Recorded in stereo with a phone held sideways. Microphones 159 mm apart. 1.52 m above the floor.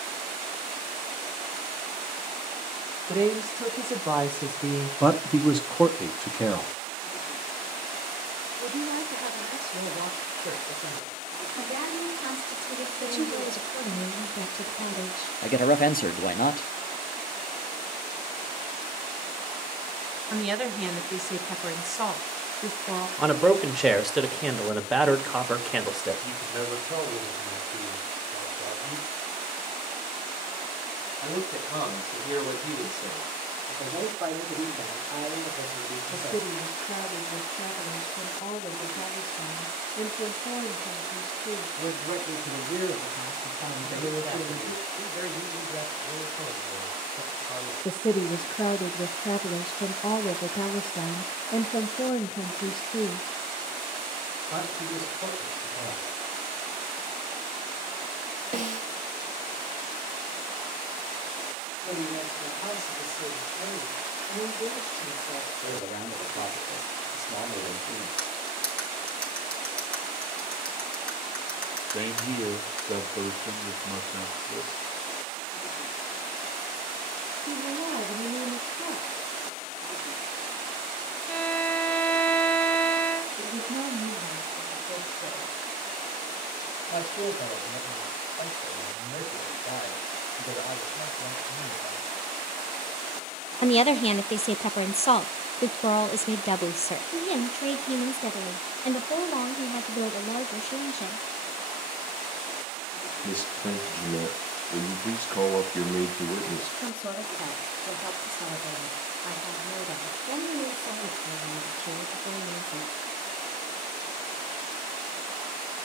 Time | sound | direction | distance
3.1 | a woman speaking | 20° right (ahead or behind) | 2 m
5.0 | a man speaking | centre (ahead or behind) | 0.7 m
8.6 | a woman speaking | 85° right | 1.6 m
11.6 | a woman speaking | 30° right (ahead or behind) | 6 m
13.0 | a woman speaking | 60° left (ahead or behind) | 1.9 m
15.4 | a man speaking | 65° left (ahead or behind) | 0.6 m
20.3 | a woman speaking | centre (ahead or behind) | 2.0 m
23.2 | a man speaking | centre (ahead or behind) | 1.2 m
26.2 | a man speaking | 25° right (ahead or behind) | 4 m
31.2 | a man speaking | 30° right (ahead or behind) | 7 m
33.7 | a man speaking | 15° right (ahead or behind) | 3 m
36.1 | a woman speaking | 35° left (ahead or behind) | 2.5 m
41.8 | a man speaking | 50° right (ahead or behind) | 9.5 m
43.8 | a man speaking | 20° right (ahead or behind) | 4.5 m
47.9 | a woman speaking | 30° left (ahead or behind) | 0.8 m
54.5 | a man speaking | 25° right (ahead or behind) | 7.5 m
58.5 | a snare drum | 50° right (ahead or behind) | 1.8 m
61.8 | a woman speaking | 45° right (ahead or behind) | 5 m
65.6 | a man speaking | 45° right (ahead or behind) | 5.5 m
68.2 | cutlery clinking | 5° left (ahead or behind) | 5 m
71.9 | a man speaking | 25° right (ahead or behind) | 2 m
77.5 | a woman speaking | 45° right (ahead or behind) | 2.5 m
81.3 | a violin | 10° left (ahead or behind) | 1.0 m
83.4 | a woman speaking | 35° right (ahead or behind) | 3.5 m
86.9 | a man speaking | 50° left (ahead or behind) | 3.5 m
93.6 | a woman speaking | 40° left (ahead or behind) | 0.5 m
97.1 | a woman speaking | 45° left (ahead or behind) | 1.1 m
103.2 | a man speaking | 10° left (ahead or behind) | 1.6 m
106.8 | a woman speaking | 10° right (ahead or behind) | 2.5 m
110.2 | a woman speaking | 50° right (ahead or behind) | 1.4 m